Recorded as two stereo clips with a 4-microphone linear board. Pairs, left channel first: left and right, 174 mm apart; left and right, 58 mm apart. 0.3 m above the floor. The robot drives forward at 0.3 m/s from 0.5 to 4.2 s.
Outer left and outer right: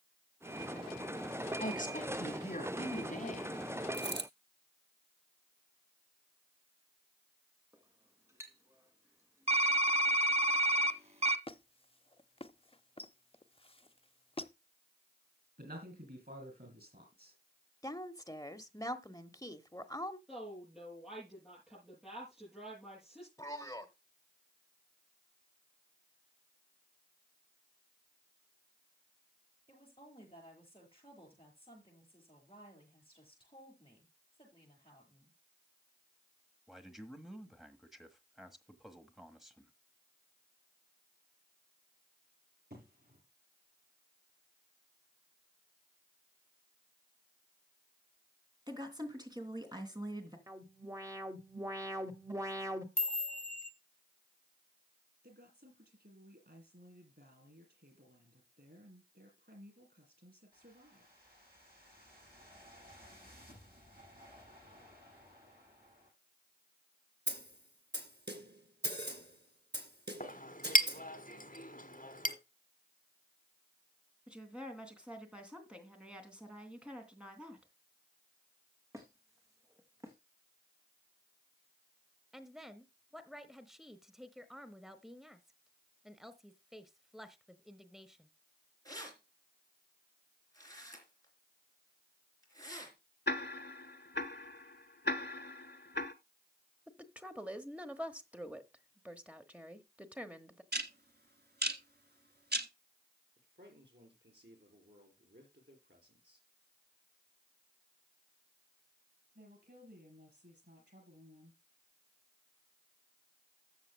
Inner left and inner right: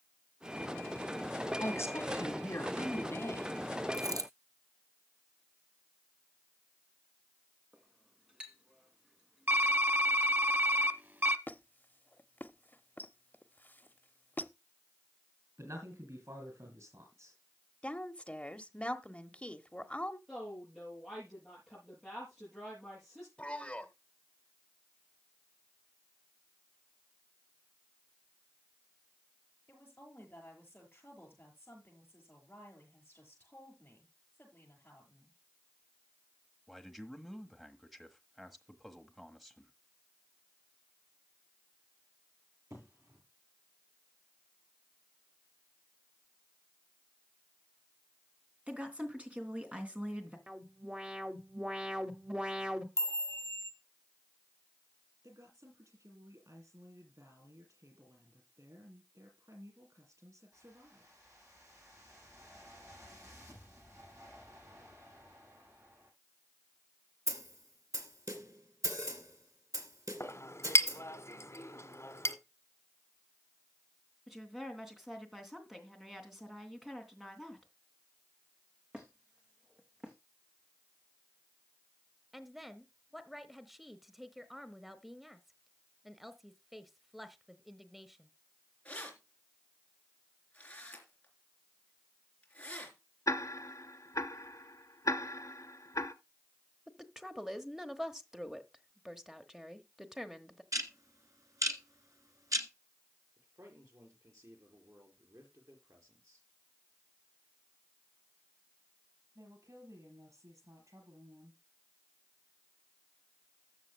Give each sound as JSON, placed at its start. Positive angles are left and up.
{"t": 1.6, "sound": "a woman speaking", "side_deg": 50, "distance_m": 2.5}
{"t": 3.9, "sound": "a dropped coin", "side_deg": -85, "distance_m": 1.3}
{"t": 7.7, "sound": "a clink", "side_deg": -15, "distance_m": 2.5}
{"t": 9.5, "sound": "typing on a keyboard", "side_deg": -40, "distance_m": 0.9}
{"t": 11.5, "sound": "a squeak", "side_deg": 35, "distance_m": 0.5}
{"t": 15.6, "sound": "a man speaking", "side_deg": -65, "distance_m": 3.5}
{"t": 17.8, "sound": "a woman speaking", "side_deg": 20, "distance_m": 1.0}
{"t": 20.3, "sound": "a woman speaking", "side_deg": 0, "distance_m": 6.5}
{"t": 23.4, "sound": "a man speaking", "side_deg": 20, "distance_m": 1.6}
{"t": 29.7, "sound": "a woman speaking", "side_deg": 30, "distance_m": 7.5}
{"t": 36.7, "sound": "a man speaking", "side_deg": 0, "distance_m": 1.4}
{"t": 42.7, "sound": "an explosion", "side_deg": -65, "distance_m": 8.0}
{"t": 48.7, "sound": "a woman speaking", "side_deg": -25, "distance_m": 3.0}
{"t": 50.5, "sound": "an alarm", "side_deg": -20, "distance_m": 1.3}
{"t": 53.0, "sound": "a chime", "side_deg": 50, "distance_m": 2.0}
{"t": 55.2, "sound": "a woman speaking", "side_deg": -70, "distance_m": 6.5}
{"t": 60.5, "sound": "a whoosh", "side_deg": -60, "distance_m": 8.5}
{"t": 67.3, "sound": "a snare drum", "side_deg": -75, "distance_m": 2.0}
{"t": 70.2, "sound": "a clink", "side_deg": 55, "distance_m": 1.5}
{"t": 74.3, "sound": "a woman speaking", "side_deg": -5, "distance_m": 3.0}
{"t": 78.9, "sound": "a squeak", "side_deg": -15, "distance_m": 3.0}
{"t": 82.3, "sound": "a woman speaking", "side_deg": 0, "distance_m": 1.1}
{"t": 88.8, "sound": "keys jangling", "side_deg": 20, "distance_m": 3.5}
{"t": 93.3, "sound": "ticking", "side_deg": 80, "distance_m": 0.9}
{"t": 96.9, "sound": "a woman speaking", "side_deg": -10, "distance_m": 1.1}
{"t": 100.7, "sound": "ticking", "side_deg": -70, "distance_m": 1.4}
{"t": 103.4, "sound": "a man speaking", "side_deg": -75, "distance_m": 6.0}
{"t": 109.3, "sound": "a woman speaking", "side_deg": -75, "distance_m": 6.5}